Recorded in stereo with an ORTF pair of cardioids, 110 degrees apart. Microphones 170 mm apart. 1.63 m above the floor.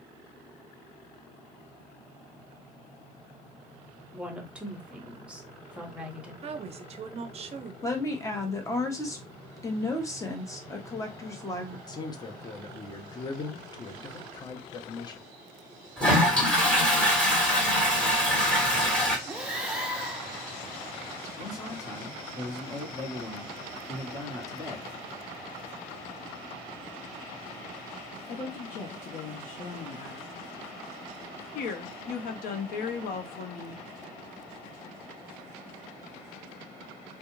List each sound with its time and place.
4.1 s a woman speaking: 5° right, 1.0 m
6.4 s a woman speaking: 35° right, 0.6 m
7.8 s a woman speaking: 20° left, 0.9 m
11.9 s a man speaking: 25° left, 0.7 m
16.0 s a toilet flushing: 5° left, 1.4 m
19.3 s breathing: 5° right, 0.6 m
21.4 s a man speaking: 20° left, 1.1 m
28.3 s a woman speaking: 50° left, 0.8 m
31.6 s a woman speaking: 60° left, 0.8 m